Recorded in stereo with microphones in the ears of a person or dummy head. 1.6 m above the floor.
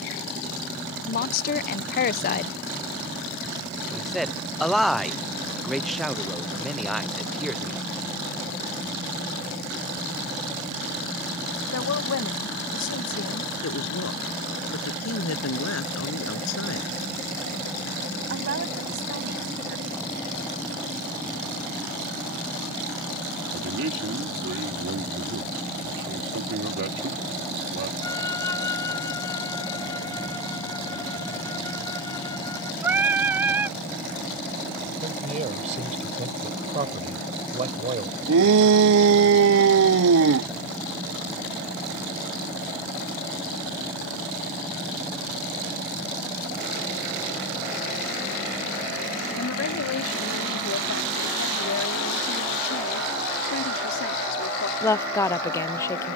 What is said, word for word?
Monster and parasite. I said, alive! A great shout arose from many eyes and tears in them. There were women. It was locked, but the key had been left on the outside. A relative is still using their phone. The Venetians raised one to the showing something of that truth. The air seems to think that property, like royalty. Mm. Luff got up again, shaking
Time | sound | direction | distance
1.1 | a woman speaking | 55° left (ahead or behind) | ?
3.9 | a man speaking | centre (ahead or behind) | ?
11.7 | a woman speaking | 70° left (ahead or behind) | ?
13.6 | a woman speaking | 85° left | ?
18.3 | a woman speaking | 55° right (ahead or behind) | ?
23.5 | a man speaking | 70° right (ahead or behind) | ?
28.0 | a flute | 20° left (ahead or behind) | ?
32.8 | singing | 15° right (ahead or behind) | ?
35.0 | a man speaking | 40° right (ahead or behind) | ?
38.3 | a shout | 65° right (ahead or behind) | ?
49.3 | a woman speaking | 80° left | ?
54.8 | a woman speaking | 15° left (ahead or behind) | ?